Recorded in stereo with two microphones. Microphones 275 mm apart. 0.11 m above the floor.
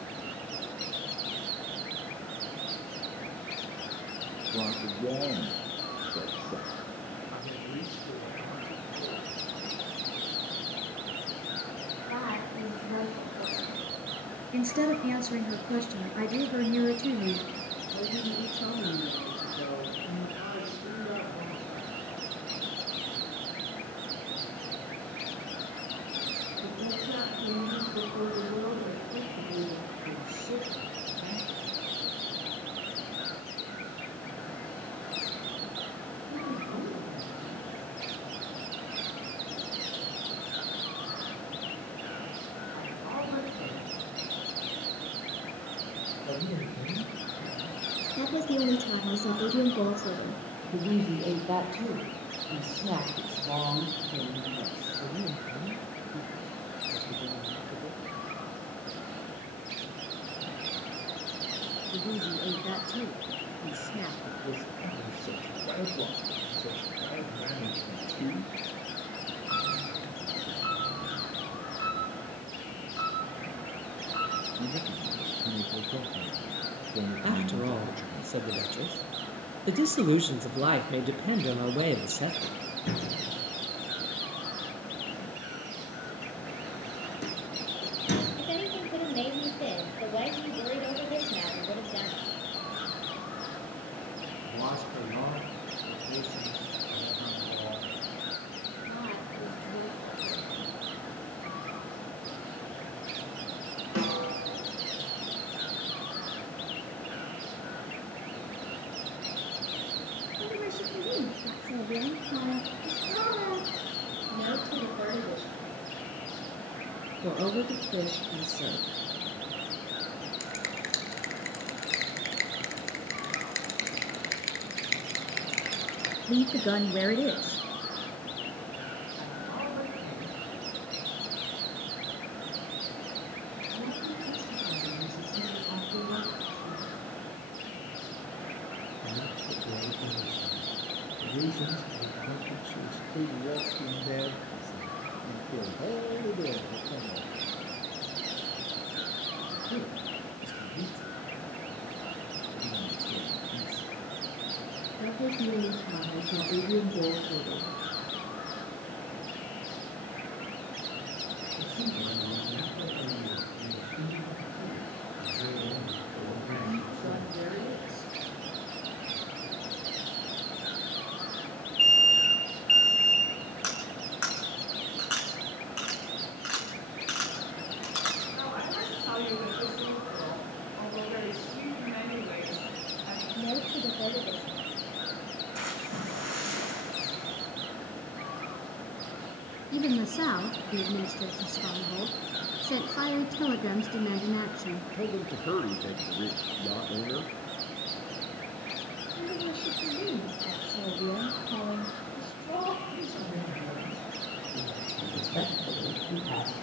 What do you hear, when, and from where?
4.5 s a man speaking: 5° left (ahead or behind), 2.0 m
7.3 s a man speaking: 60° left (ahead or behind), 4 m
12.1 s a woman speaking: 70° right (ahead or behind), 8 m
14.5 s a woman speaking: 35° right (ahead or behind), 2 m
17.9 s a woman speaking: 50° left (ahead or behind), 3.5 m
20.4 s a man speaking: 55° right (ahead or behind), 6 m
26.6 s a woman speaking: 65° right (ahead or behind), 4 m
30.1 s a woman speaking: 60° right (ahead or behind), 3 m
36.3 s a woman speaking: 60° right (ahead or behind), 8 m
42.7 s a man speaking: 75° right (ahead or behind), 5.5 m
46.3 s a man speaking: 30° left (ahead or behind), 4 m
48.2 s a woman speaking: 20° left (ahead or behind), 1.5 m
50.7 s a woman speaking: 20° right (ahead or behind), 4 m
55.0 s a man speaking: 20° right (ahead or behind), 1.2 m
61.9 s a woman speaking: 10° left (ahead or behind), 1.3 m
64.4 s a man speaking: 25° left (ahead or behind), 2.5 m
69.5 s a camera shutter: 45° right (ahead or behind), 2.5 m
74.6 s a man speaking: 30° right (ahead or behind), 1.2 m
77.2 s a man speaking: 20° right (ahead or behind), 1.2 m
82.4 s a rattle: 40° left (ahead or behind), 4 m
88.4 s a woman speaking: 25° left (ahead or behind), 3 m
94.4 s a man speaking: 65° left (ahead or behind), 3.5 m
98.9 s a woman speaking: 55° left (ahead or behind), 3 m
104.0 s a snare drum: 60° right (ahead or behind), 7.5 m
110.4 s a woman speaking: 30° right (ahead or behind), 1.4 m
114.3 s a woman speaking: 45° right (ahead or behind), 4.5 m
117.2 s a woman speaking: 15° right (ahead or behind), 1.7 m
120.4 s a finger snap: 50° left (ahead or behind), 2 m
126.3 s a woman speaking: 10° left (ahead or behind), 1.1 m
129.2 s a man speaking: 75° right (ahead or behind), 6.5 m
133.7 s a woman speaking: 75° right (ahead or behind), 5.5 m
139.0 s a man speaking: 55° left (ahead or behind), 3 m
143.1 s a man speaking: 25° left (ahead or behind), 1.9 m
149.5 s a man speaking: 55° left (ahead or behind), 4 m
155.0 s a woman speaking: 45° left (ahead or behind), 1.8 m
161.6 s a man speaking: 80° right, 10 m
166.6 s a woman speaking: 50° right (ahead or behind), 4 m
171.8 s an alarm: centre (ahead or behind), 2.5 m
173.6 s cutlery clinking: 55° left (ahead or behind), 4.5 m
178.3 s a woman speaking: 70° right (ahead or behind), 7.5 m
183.3 s a woman speaking: 20° left (ahead or behind), 1.9 m
185.6 s a splash: 65° right (ahead or behind), 6 m
189.7 s a woman speaking: 15° left (ahead or behind), 1.3 m
194.9 s a man speaking: 15° left (ahead or behind), 1.2 m
199.2 s a woman speaking: 20° left (ahead or behind), 2.5 m
202.8 s a man speaking: 45° right (ahead or behind), 7 m
205.0 s a man speaking: 25° left (ahead or behind), 5.5 m